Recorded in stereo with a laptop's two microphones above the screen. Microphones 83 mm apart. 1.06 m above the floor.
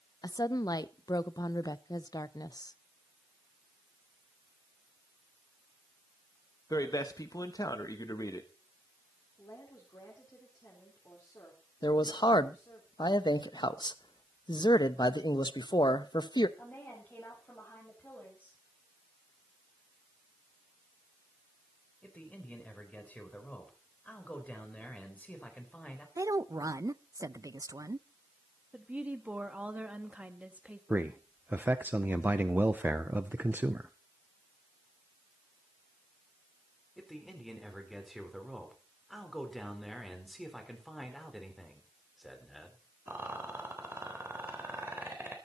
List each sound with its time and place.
0.2 s a woman speaking: 50° left (ahead or behind), 0.6 m
6.7 s a man speaking: 45° left (ahead or behind), 1.3 m
9.4 s a woman speaking: 40° left (ahead or behind), 3.5 m
11.8 s a man speaking: 60° left (ahead or behind), 0.9 m
16.6 s a woman speaking: 25° left (ahead or behind), 6.5 m
22.0 s a man speaking: 20° left (ahead or behind), 4 m
26.2 s a woman speaking: 40° right (ahead or behind), 0.5 m
28.7 s a woman speaking: 15° right (ahead or behind), 1.6 m
30.9 s a man speaking: 20° right (ahead or behind), 0.5 m
37.0 s a man speaking: centre (ahead or behind), 4 m
43.1 s a rattle: 25° right (ahead or behind), 3.5 m